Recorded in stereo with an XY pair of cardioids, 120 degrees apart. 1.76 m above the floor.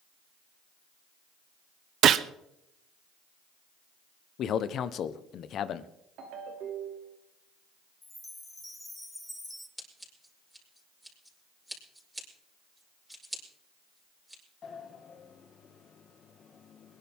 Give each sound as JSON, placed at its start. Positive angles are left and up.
{"t": 2.0, "sound": "a gunshot", "azimuth_deg": -60, "distance_m": 0.8}
{"t": 4.4, "sound": "a man speaking", "azimuth_deg": 55, "distance_m": 1.1}
{"t": 6.2, "sound": "a ringtone", "azimuth_deg": -70, "distance_m": 3.0}
{"t": 8.0, "sound": "a chime", "azimuth_deg": 15, "distance_m": 5.0}
{"t": 9.8, "sound": "scissors", "azimuth_deg": -5, "distance_m": 5.0}
{"t": 14.6, "sound": "a sliding door", "azimuth_deg": 45, "distance_m": 1.6}